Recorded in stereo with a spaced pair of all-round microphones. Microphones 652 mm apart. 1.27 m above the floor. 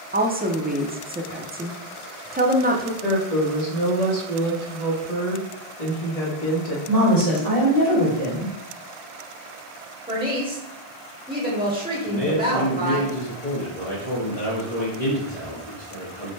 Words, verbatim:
Also, Louise, said Betsy, tell them not to... Fairfield was no less willing to help her than he had been to... Mama says I am never with him. Bernice, even while shrieking about, I was disappointed, but I told him that I was going into town instead of coming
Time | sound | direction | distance
0.1 | a woman speaking | 15° right (ahead or behind) | 0.5 m
3.0 | a woman speaking | 70° left (ahead or behind) | 1.4 m
6.9 | a woman speaking | 65° right (ahead or behind) | 1.7 m
10.1 | a woman speaking | 10° right (ahead or behind) | 0.9 m
12.1 | a man speaking | 60° left (ahead or behind) | 1.4 m